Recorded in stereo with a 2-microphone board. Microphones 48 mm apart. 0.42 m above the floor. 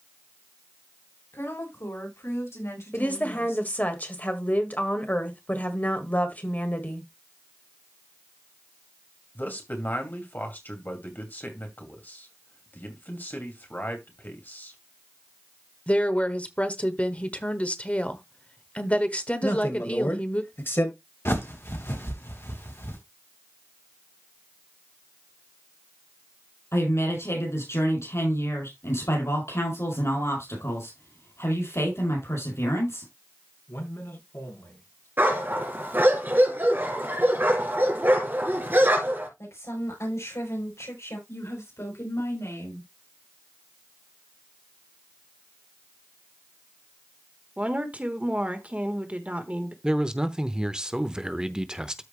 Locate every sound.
1.3 s a woman speaking: 65° left (ahead or behind), 3.5 m
2.9 s a woman speaking: 35° left (ahead or behind), 1.9 m
9.3 s a man speaking: 40° left (ahead or behind), 2.5 m
15.9 s a woman speaking: 25° left (ahead or behind), 1.0 m
19.4 s a man speaking: 50° left (ahead or behind), 2 m
21.2 s a bird: 65° left (ahead or behind), 3.5 m
26.7 s a woman speaking: 70° left (ahead or behind), 6 m
33.7 s a man speaking: 65° left (ahead or behind), 4 m
35.2 s a dog barking: 45° right (ahead or behind), 3 m
39.4 s a woman speaking: 80° left, 8 m
41.3 s a woman speaking: 80° left, 6.5 m
47.6 s a woman speaking: 30° right (ahead or behind), 1.4 m
49.8 s a man speaking: 15° right (ahead or behind), 0.7 m